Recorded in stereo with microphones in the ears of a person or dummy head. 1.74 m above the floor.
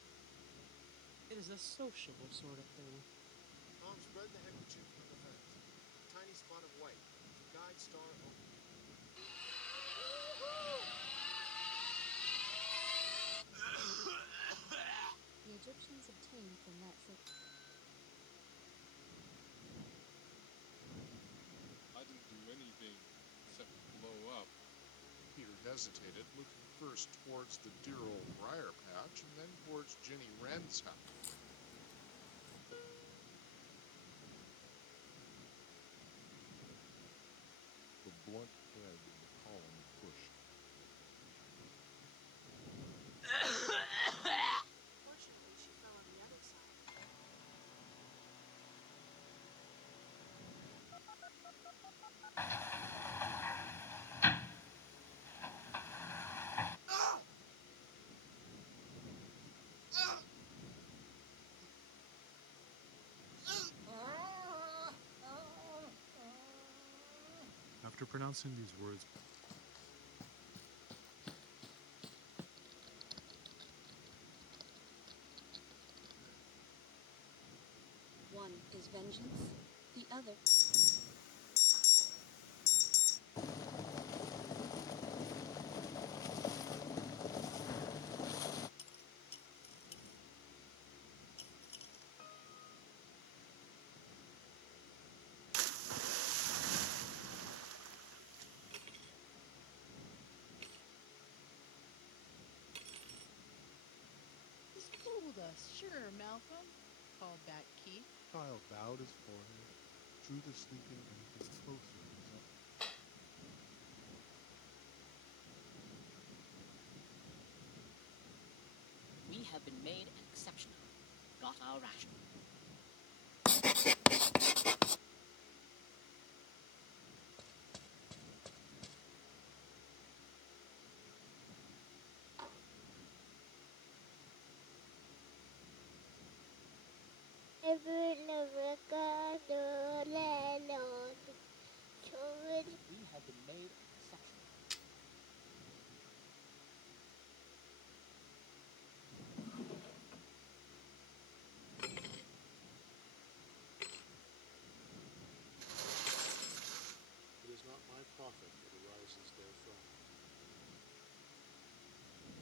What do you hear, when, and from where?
1.3 s a woman speaking: 55° right (ahead or behind); by 3.1 s centre (ahead or behind)
3.8 s a man speaking: 80° left
9.2 s a splash: 5° left (ahead or behind)
13.5 s a cough: 75° right (ahead or behind)
15.4 s a woman speaking: 20° right (ahead or behind)
17.3 s a buzzer: centre (ahead or behind)
21.9 s a man speaking: 45° left (ahead or behind)
25.4 s a man speaking: 80° left
31.1 s a crack: 15° left (ahead or behind)
32.7 s a piano: 40° left (ahead or behind)
38.0 s a man speaking: 45° left (ahead or behind)
43.2 s a cough: 5° left (ahead or behind)
45.0 s a woman speaking: 80° right
46.9 s a microwave: 30° left (ahead or behind)
50.9 s a phone buzzing: 25° left (ahead or behind)
52.4 s a sliding door: 15° left (ahead or behind)
56.9 s a shout: 90° right
63.9 s crying: 25° right (ahead or behind)
67.8 s a man speaking: 65° right (ahead or behind)
69.2 s running footsteps: 25° left (ahead or behind); by 72.5 s 10° right (ahead or behind)
72.6 s typing on a keyboard: 25° right (ahead or behind)
78.3 s a woman speaking: 25° right (ahead or behind)
80.5 s an alarm: 75° left (ahead or behind)
83.4 s boiling: 20° left (ahead or behind)
88.8 s a dropped coin: 30° left (ahead or behind)
92.2 s a piano: 40° left (ahead or behind)
95.5 s a splash: 75° right (ahead or behind)
98.7 s cutlery clinking: 25° right (ahead or behind)
104.8 s a woman speaking: 50° left (ahead or behind)
108.3 s a man speaking: 55° left (ahead or behind)
111.4 s writing: 85° left
112.8 s a clap: 5° left (ahead or behind)
119.3 s a man speaking: 70° left (ahead or behind)
123.5 s writing: 10° left (ahead or behind)
127.4 s knocking: centre (ahead or behind)
132.4 s dishes clattering: 20° right (ahead or behind)
137.6 s singing: 20° right (ahead or behind)
142.9 s a man speaking: 20° right (ahead or behind)
144.7 s a camera shutter: centre (ahead or behind)
149.4 s a drawer: 30° left (ahead or behind)
151.8 s cutlery clinking: 15° left (ahead or behind)
155.6 s a sliding door: 80° right
157.4 s a man speaking: 30° right (ahead or behind)